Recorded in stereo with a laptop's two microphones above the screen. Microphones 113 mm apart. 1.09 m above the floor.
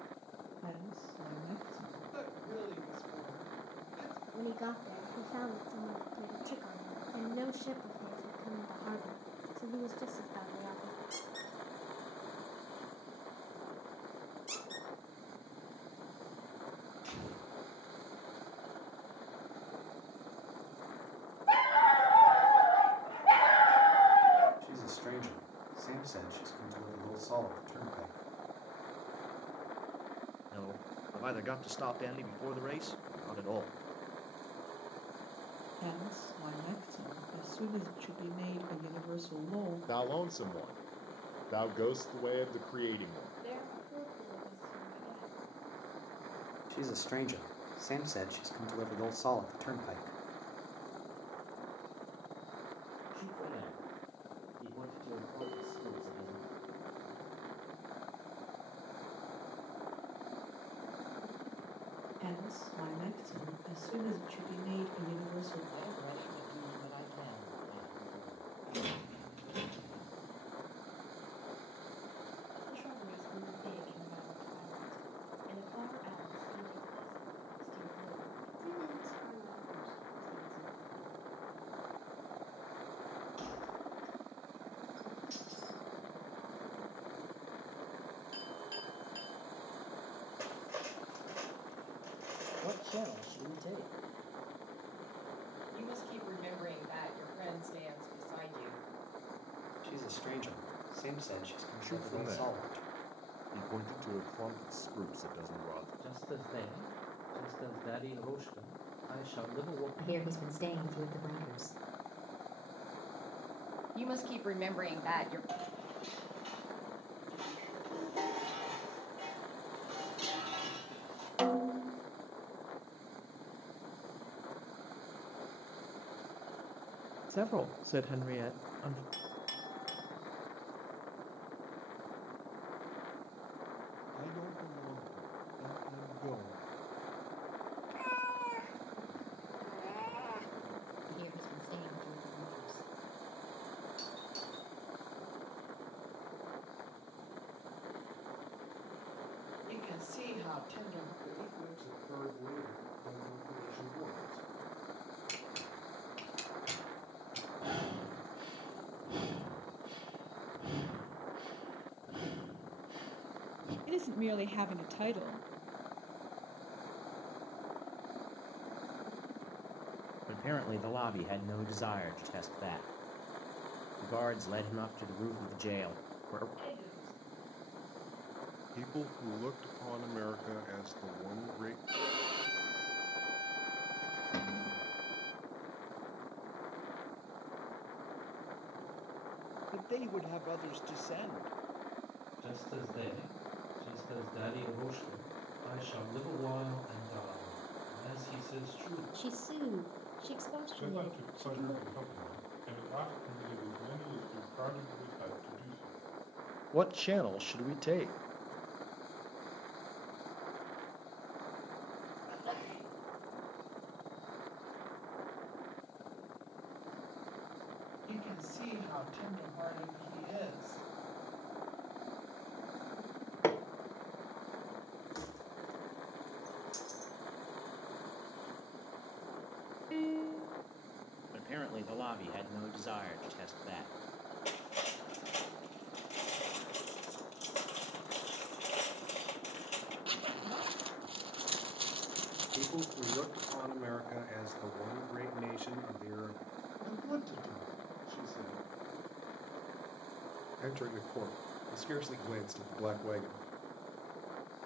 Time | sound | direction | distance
0.6 | a woman speaking | 35° right (ahead or behind) | 1.4 m
2.1 | a woman speaking | centre (ahead or behind) | 2.5 m
4.3 | a woman speaking | 25° right (ahead or behind) | 1.6 m
11.1 | a squeak | 75° right (ahead or behind) | 5.5 m
17.0 | a gunshot | 85° right | 4.5 m
21.5 | a dog barking | 45° left (ahead or behind) | 1.4 m
24.6 | a man speaking | 30° right (ahead or behind) | 1.8 m
30.5 | a man speaking | centre (ahead or behind) | 0.6 m
35.8 | a woman speaking | 55° right (ahead or behind) | 1.2 m
39.9 | a man speaking | 35° left (ahead or behind) | 0.8 m
43.4 | a woman speaking | 65° right (ahead or behind) | 2.5 m
46.7 | a man speaking | 25° left (ahead or behind) | 1.3 m
53.1 | a man speaking | 70° right (ahead or behind) | 2.0 m
55.4 | a bell | 65° right (ahead or behind) | 2 m
62.2 | a woman speaking | 75° right (ahead or behind) | 4.5 m
65.7 | a man speaking | 35° left (ahead or behind) | 1.7 m
68.7 | a rattle | 70° right (ahead or behind) | 5 m
72.7 | a woman speaking | 85° right | 5.5 m
78.6 | a woman speaking | 65° right (ahead or behind) | 3.5 m
83.4 | keys jangling | 85° right | 5.5 m
88.3 | a clink | 45° right (ahead or behind) | 4 m
90.4 | cutlery clinking | 25° right (ahead or behind) | 2 m
92.6 | a man speaking | 35° right (ahead or behind) | 1.7 m
95.7 | a woman speaking | 70° right (ahead or behind) | 4.5 m
99.8 | a man speaking | 80° left | 1.5 m
101.8 | a man speaking | 25° right (ahead or behind) | 0.6 m
106.0 | a man speaking | 20° left (ahead or behind) | 0.8 m
110.0 | a woman speaking | 20° left (ahead or behind) | 1.5 m
114.0 | a woman speaking | 10° right (ahead or behind) | 1.1 m
115.5 | dishes clattering | 60° right (ahead or behind) | 2 m
121.4 | a snare drum | 10° right (ahead or behind) | 0.5 m
127.3 | a woman speaking | 20° right (ahead or behind) | 0.6 m
129.1 | a clink | 25° right (ahead or behind) | 1.3 m
134.1 | a man speaking | 70° left (ahead or behind) | 0.6 m
137.9 | a cat meowing | 15° left (ahead or behind) | 0.8 m
141.1 | a woman speaking | 40° left (ahead or behind) | 1.2 m
144.0 | a doorbell | 55° right (ahead or behind) | 3.5 m
149.7 | a woman speaking | 75° right (ahead or behind) | 4 m
151.2 | a man speaking | 70° right (ahead or behind) | 3 m
155.3 | a camera shutter | 75° right (ahead or behind) | 2.5 m
157.6 | breathing | 40° right (ahead or behind) | 1.3 m
163.9 | a woman speaking | 70° right (ahead or behind) | 0.6 m
170.3 | a man speaking | 25° left (ahead or behind) | 0.7 m
176.6 | a woman speaking | 85° right | 5.5 m
178.8 | a man speaking | 5° right (ahead or behind) | 0.8 m
181.9 | a violin | 40° right (ahead or behind) | 0.8 m
184.3 | a cupboard door | 30° left (ahead or behind) | 1.1 m
189.7 | a man speaking | 65° left (ahead or behind) | 0.5 m
192.4 | a man speaking | 85° right | 5.5 m
199.1 | a woman speaking | 55° right (ahead or behind) | 1.2 m
200.8 | a man speaking | 75° right (ahead or behind) | 6 m
206.7 | a man speaking | 5° right (ahead or behind) | 0.8 m
212.2 | a sneeze | 50° right (ahead or behind) | 3 m
218.1 | a woman speaking | 65° right (ahead or behind) | 6 m
223.4 | hammering | 20° left (ahead or behind) | 0.7 m
225.2 | keys jangling | 30° left (ahead or behind) | 0.8 m
229.9 | a piano | centre (ahead or behind) | 1.4 m
231.3 | a man speaking | 5° right (ahead or behind) | 1.2 m
234.4 | cutlery clinking | 80° left | 1.1 m
240.1 | a zipper | 50° right (ahead or behind) | 0.7 m
242.6 | a man speaking | 15° right (ahead or behind) | 1.7 m
246.8 | a man speaking | 40° right (ahead or behind) | 2.5 m
250.6 | a man speaking | 10° right (ahead or behind) | 0.9 m